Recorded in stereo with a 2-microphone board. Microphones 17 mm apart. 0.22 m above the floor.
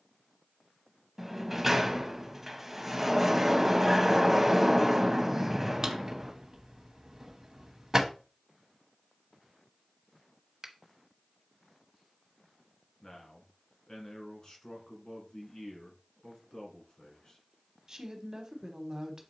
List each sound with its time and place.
1.2 s a sliding door: 10° right (ahead or behind), 0.8 m
5.8 s a drawer: 20° right (ahead or behind), 0.9 m
10.6 s a finger snap: 20° right (ahead or behind), 1.0 m
13.0 s a man speaking: 50° left (ahead or behind), 2 m
17.9 s a woman speaking: 35° right (ahead or behind), 1.2 m